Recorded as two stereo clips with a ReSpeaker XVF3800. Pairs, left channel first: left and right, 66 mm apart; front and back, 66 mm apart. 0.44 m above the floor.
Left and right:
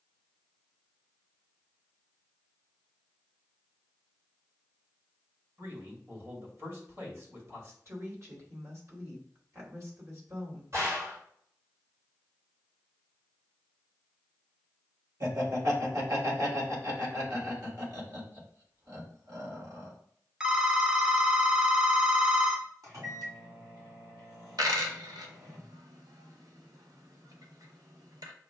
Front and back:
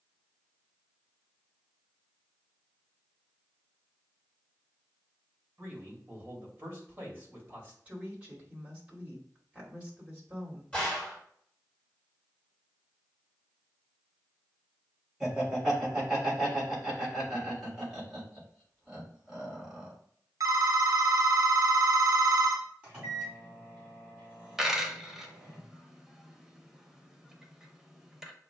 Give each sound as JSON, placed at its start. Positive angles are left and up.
{"t": 5.6, "sound": "a man speaking", "azimuth_deg": -120, "distance_m": 2.0}
{"t": 7.8, "sound": "a woman speaking", "azimuth_deg": -115, "distance_m": 2.0}
{"t": 10.7, "sound": "a gunshot", "azimuth_deg": -70, "distance_m": 1.7}
{"t": 15.2, "sound": "laughter", "azimuth_deg": -100, "distance_m": 2.5}
{"t": 20.4, "sound": "a phone ringing", "azimuth_deg": -160, "distance_m": 0.6}
{"t": 22.8, "sound": "a microwave", "azimuth_deg": -105, "distance_m": 1.9}
{"t": 24.6, "sound": "a dropped coin", "azimuth_deg": -95, "distance_m": 0.7}